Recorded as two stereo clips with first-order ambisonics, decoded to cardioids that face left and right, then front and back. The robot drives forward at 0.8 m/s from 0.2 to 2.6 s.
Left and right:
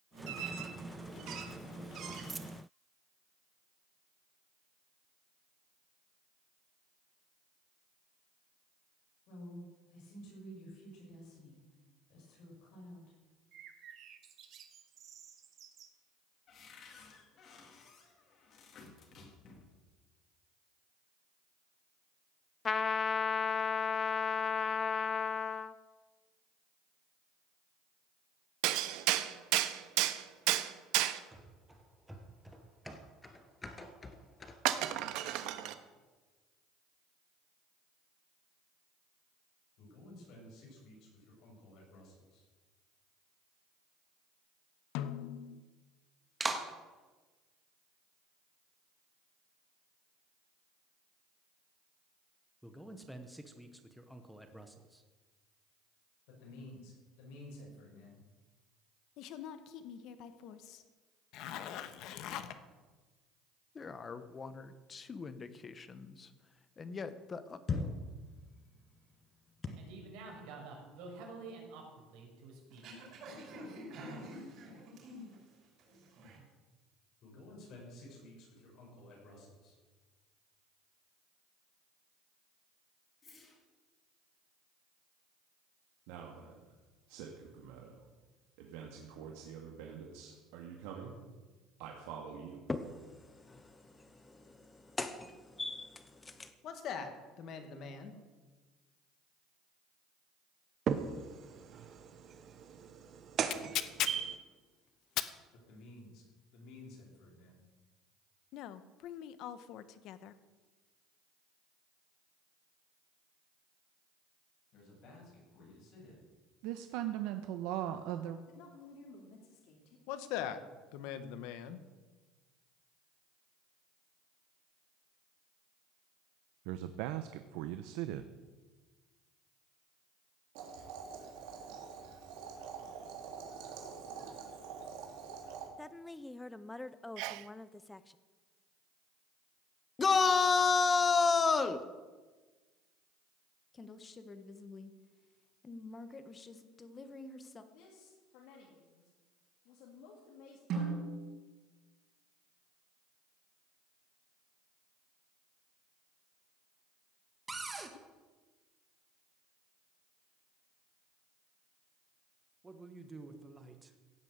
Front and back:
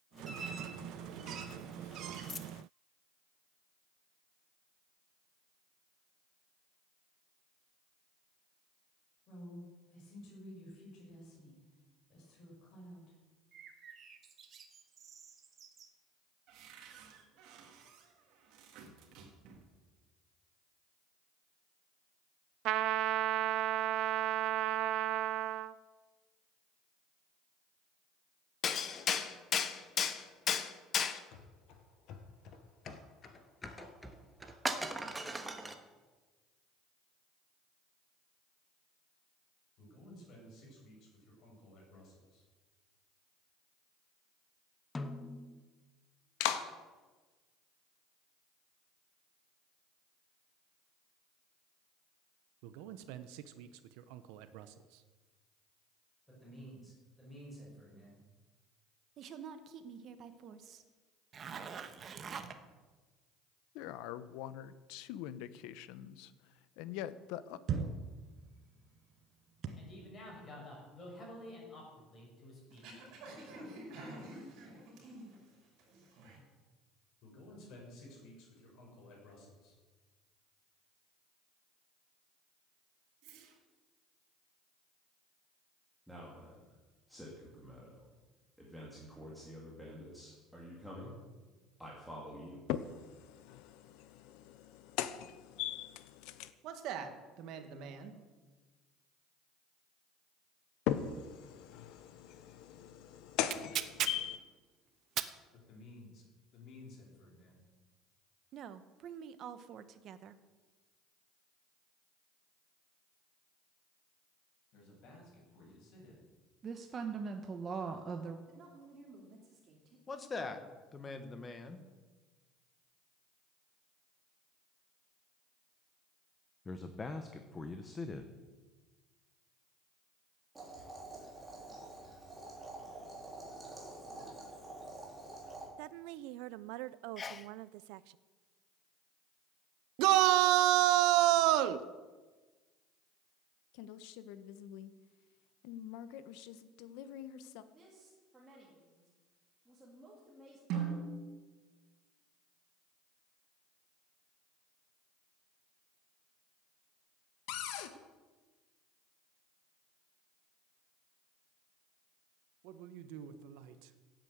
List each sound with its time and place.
0.3 s a squeak: 105° right, 1.7 m; by 2.3 s 145° right, 2.5 m
2.3 s a dropped coin: 25° right, 0.8 m; by 2.6 s 60° right, 0.7 m
9.3 s a woman speaking: 50° left, 7.5 m
13.5 s a bird: 130° right, 1.6 m
16.5 s a cupboard door: 145° left, 2 m
22.6 s a trumpet: 155° left, 0.5 m
28.6 s hammering: 60° right, 0.9 m
31.3 s running footsteps: 10° right, 2.5 m; by 34.5 s 125° left, 1.5 m
34.6 s breaking glass: 100° right, 1.0 m
39.8 s a man speaking: 50° left, 7 m
45.0 s a snare drum: 80° left, 0.9 m
46.4 s a clap: 10° right, 1.4 m
52.6 s a man speaking: straight behind, 1.0 m
56.3 s a man speaking: 80° left, 6.5 m
59.2 s a woman speaking: 130° left, 1.0 m
61.3 s a zipper: 120° left, 1.0 m
63.8 s a man speaking: 20° left, 0.9 m
67.7 s a thud: 145° left, 1.8 m
69.8 s a man speaking: 65° right, 5.5 m
72.7 s throat clearing: 140° right, 6 m
77.2 s a man speaking: 40° left, 7 m
83.2 s a whoosh: 155° left, 3 m
86.1 s a man speaking: 90° right, 2.5 m
92.7 s a crack: 15° left, 0.8 m
96.6 s a man speaking: 140° left, 2.0 m
100.9 s a crack: 30° right, 1.0 m
103.5 s tearing paper: 130° left, 0.8 m
105.5 s a man speaking: 50° left, 4.5 m
108.5 s a woman speaking: 130° left, 0.9 m
114.7 s a man speaking: 45° left, 8.5 m
116.6 s a woman speaking: 115° right, 1.0 m
118.5 s a woman speaking: 120° left, 2.5 m
120.1 s a man speaking: 75° left, 1.4 m
126.7 s a man speaking: 75° right, 0.9 m
130.6 s boiling: 100° right, 3.5 m
135.8 s a woman speaking: 170° left, 0.6 m
137.2 s a sneeze: 70° right, 0.7 m
140.0 s a shout: 160° left, 0.8 m
143.7 s a woman speaking: 20° left, 1.2 m
147.7 s a woman speaking: 100° left, 3 m
150.7 s a snare drum: 145° right, 6 m
157.5 s a cupboard door: 10° right, 1.5 m
162.6 s a man speaking: 170° right, 1.3 m